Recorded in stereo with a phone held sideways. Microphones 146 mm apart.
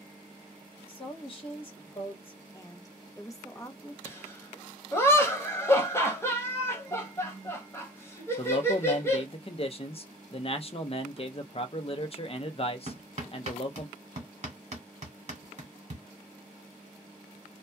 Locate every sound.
0.9 s a woman speaking: 40° left (ahead or behind), 1.2 m
2.5 s a woman speaking: 20° left (ahead or behind), 0.7 m
4.0 s laughter: 15° left (ahead or behind), 0.7 m
8.4 s a man speaking: 40° left (ahead or behind), 0.5 m
12.9 s hammering: 50° right (ahead or behind), 1.2 m